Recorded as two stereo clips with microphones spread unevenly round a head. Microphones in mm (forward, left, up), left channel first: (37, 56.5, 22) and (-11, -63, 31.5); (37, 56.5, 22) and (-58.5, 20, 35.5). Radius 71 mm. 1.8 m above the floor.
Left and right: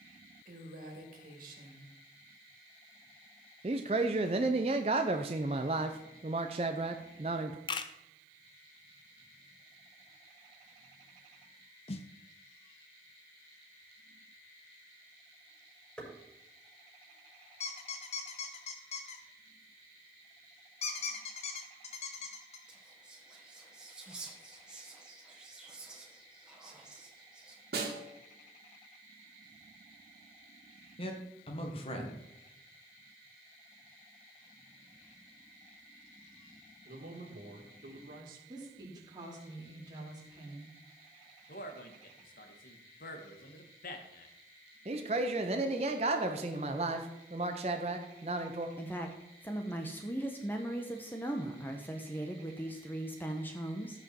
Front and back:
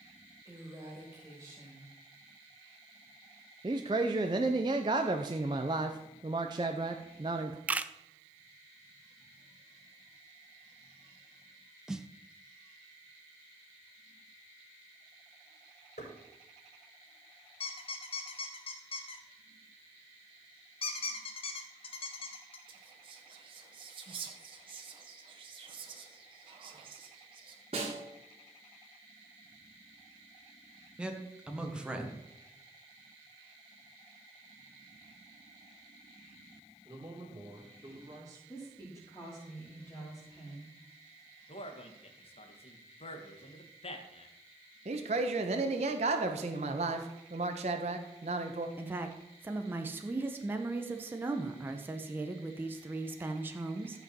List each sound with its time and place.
0.5 s a woman speaking: 90° right, 3 m
3.6 s a man speaking: 130° right, 0.6 m
7.7 s a camera shutter: 130° left, 0.5 m
11.9 s a snare drum: 120° left, 0.5 m
16.0 s knocking: 15° right, 5.5 m
17.6 s a squeak: 40° left, 1.1 m
22.7 s whispering: 165° left, 1.9 m
27.7 s a snare drum: 110° right, 2 m
31.0 s a man speaking: 120° left, 1.9 m
36.9 s a man speaking: 95° right, 2.5 m
38.5 s a woman speaking: 50° right, 4.5 m
41.5 s a man speaking: 50° left, 1.6 m
44.9 s a man speaking: 155° right, 1.2 m
48.8 s a woman speaking: 145° left, 0.9 m